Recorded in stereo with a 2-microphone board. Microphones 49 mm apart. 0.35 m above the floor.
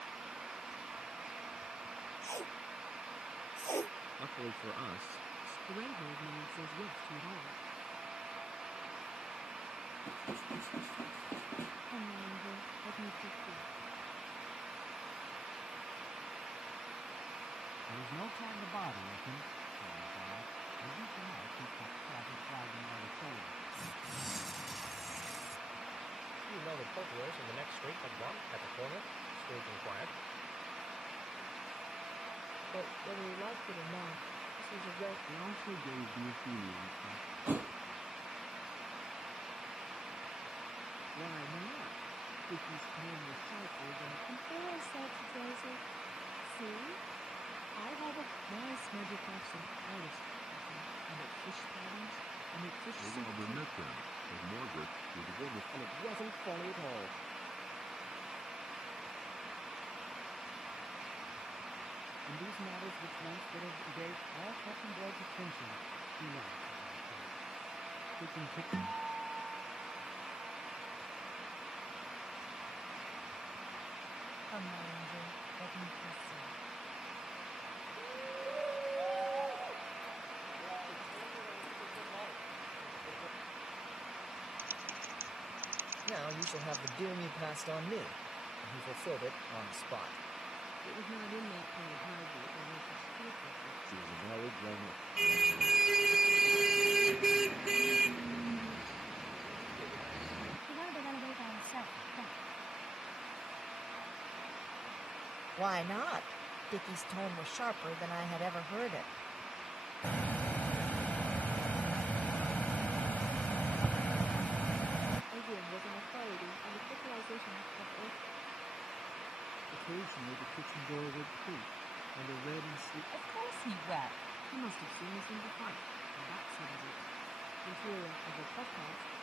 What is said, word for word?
Luckily for us, Strayhog Man says yes to it all. Commander, let me proceed. There's no time to bother with him, said God. Every time he kept traffic flagging by the solar. You know the Poconos in the next street but one, at the corner? Scrooge inquired. But whether he liked it or not, this was a wreck. They also gave the Athenians that. Why not? Because time recycles and compare ourselves to Joseph. See? I have a nice magic box of artists and at fish patties and at fish soup. Well, the net then, and Margaret was a wonderful. And it wasn't funny at all. In these matters which once would have engaged all Captain Blood's attention, he now taking pictures. Commander, let me proceed. Now you shall have the doom you passed on me, and he fulfilled it on the spot. It was not in that kind of hardly, but it was stupid. She was a very grown up. He wanted to run away by himself. Why not? Dickie's tone was sharper than I had ever heard it. Adrian was an authority on the fertilization of earth. Occasionally the kitchen door would creak, and a red and sleep. Of course he wept. He must have seen us in the fight, and that said it. Interior of the podcast.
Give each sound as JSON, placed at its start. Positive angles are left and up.
{"t": 2.2, "sound": "tape being pulled", "side_deg": 65}
{"t": 4.2, "sound": "a man speaking", "side_deg": -35}
{"t": 5.7, "sound": "a woman speaking", "side_deg": -10}
{"t": 10.0, "sound": "dishes clattering", "side_deg": 65}
{"t": 11.9, "sound": "a woman speaking", "side_deg": -5}
{"t": 17.9, "sound": "a man speaking", "side_deg": 60}
{"t": 23.7, "sound": "tearing paper", "side_deg": -5}
{"t": 26.5, "sound": "a man speaking", "side_deg": -30}
{"t": 32.7, "sound": "a woman speaking", "side_deg": 25}
{"t": 35.3, "sound": "a man speaking", "side_deg": -40}
{"t": 37.5, "sound": "a thud", "side_deg": -40}
{"t": 41.1, "sound": "a woman speaking", "side_deg": 25}
{"t": 44.3, "sound": "a woman speaking", "side_deg": 65}
{"t": 48.5, "sound": "a woman speaking", "side_deg": 0}
{"t": 53.0, "sound": "a man speaking", "side_deg": -45}
{"t": 55.7, "sound": "a man speaking", "side_deg": 45}
{"t": 62.3, "sound": "a man speaking", "side_deg": -30}
{"t": 68.7, "sound": "a guitar", "side_deg": -10}
{"t": 74.5, "sound": "a woman speaking", "side_deg": 55}
{"t": 78.0, "sound": "a shout", "side_deg": 0}
{"t": 84.6, "sound": "typing on a keyboard", "side_deg": -50}
{"t": 86.1, "sound": "a man speaking", "side_deg": -5}
{"t": 90.8, "sound": "a woman speaking", "side_deg": 25}
{"t": 93.9, "sound": "a man speaking", "side_deg": 75}
{"t": 95.2, "sound": "a car horn", "side_deg": -10}
{"t": 100.7, "sound": "a woman speaking", "side_deg": 30}
{"t": 105.6, "sound": "a woman speaking", "side_deg": -5}
{"t": 110.0, "sound": "a hiss", "side_deg": 40}
{"t": 115.3, "sound": "a woman speaking", "side_deg": 55}
{"t": 119.7, "sound": "a man speaking", "side_deg": 70}
{"t": 123.1, "sound": "a woman speaking", "side_deg": 15}
{"t": 124.5, "sound": "a woman speaking", "side_deg": 30}
{"t": 127.7, "sound": "a woman speaking", "side_deg": 70}